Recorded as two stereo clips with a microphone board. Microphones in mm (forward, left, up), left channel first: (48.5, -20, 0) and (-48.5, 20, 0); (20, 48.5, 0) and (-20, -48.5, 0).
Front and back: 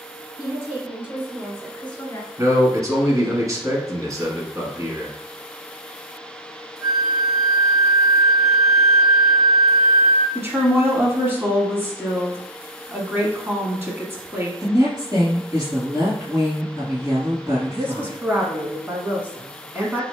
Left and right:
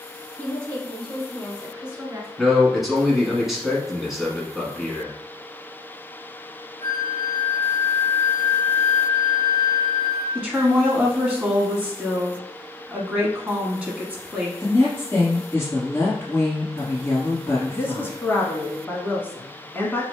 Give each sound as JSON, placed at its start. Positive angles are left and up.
{"t": 0.4, "sound": "a woman speaking", "azimuth_deg": 130, "distance_m": 1.6}
{"t": 2.4, "sound": "a man speaking", "azimuth_deg": 160, "distance_m": 1.1}
{"t": 6.8, "sound": "a flute", "azimuth_deg": 75, "distance_m": 1.3}
{"t": 10.3, "sound": "a woman speaking", "azimuth_deg": -170, "distance_m": 1.2}
{"t": 14.6, "sound": "a woman speaking", "azimuth_deg": 125, "distance_m": 2.0}
{"t": 17.7, "sound": "a woman speaking", "azimuth_deg": 110, "distance_m": 1.1}